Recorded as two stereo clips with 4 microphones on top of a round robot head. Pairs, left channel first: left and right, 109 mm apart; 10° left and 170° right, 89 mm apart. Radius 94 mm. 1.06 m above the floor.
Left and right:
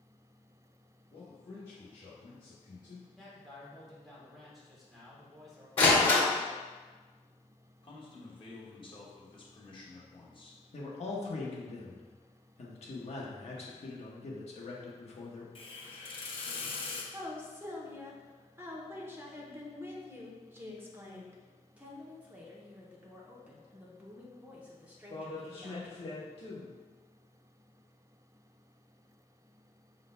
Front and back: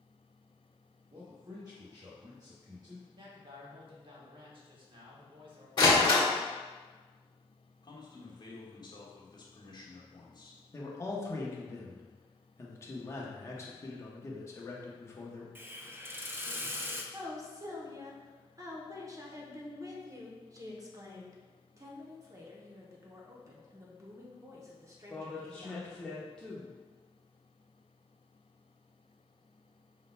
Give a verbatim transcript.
Well, the fridge was shut recently. That guy holding down the ranch just now, the boys are... Coniston availed himself of this permission at once. They were all three condemned, and the two latter executed on gibbets erected before their... Oh, Sylvia, I wish I had been with you, she exclaimed. Ten minutes later, he heard the door open, and the booming voice of the stranger... Father Schmidt fled too.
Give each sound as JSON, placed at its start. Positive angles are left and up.
{"t": 1.1, "sound": "a man speaking", "azimuth_deg": 140, "distance_m": 1.0}
{"t": 3.2, "sound": "a man speaking", "azimuth_deg": 180, "distance_m": 1.2}
{"t": 5.8, "sound": "a door slam", "azimuth_deg": 50, "distance_m": 1.8}
{"t": 7.8, "sound": "a man speaking", "azimuth_deg": 50, "distance_m": 1.5}
{"t": 10.7, "sound": "a man speaking", "azimuth_deg": 70, "distance_m": 1.1}
{"t": 15.6, "sound": "a hiss", "azimuth_deg": 125, "distance_m": 0.6}
{"t": 17.1, "sound": "a woman speaking", "azimuth_deg": -150, "distance_m": 0.9}
{"t": 21.8, "sound": "a woman speaking", "azimuth_deg": -155, "distance_m": 0.8}
{"t": 25.1, "sound": "a woman speaking", "azimuth_deg": 90, "distance_m": 0.9}